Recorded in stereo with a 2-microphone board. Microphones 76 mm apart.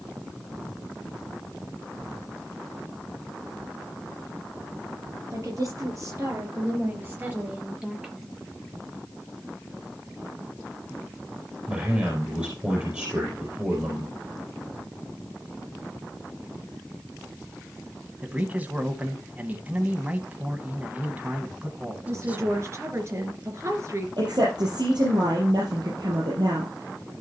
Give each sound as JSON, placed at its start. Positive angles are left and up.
{"t": 5.3, "sound": "a woman speaking", "side_deg": -50, "distance_m": 5.0}
{"t": 11.7, "sound": "a man speaking", "side_deg": -15, "distance_m": 4.0}
{"t": 18.2, "sound": "a man speaking", "side_deg": -20, "distance_m": 1.4}
{"t": 22.1, "sound": "a woman speaking", "side_deg": -40, "distance_m": 3.0}
{"t": 24.2, "sound": "a woman speaking", "side_deg": -70, "distance_m": 6.0}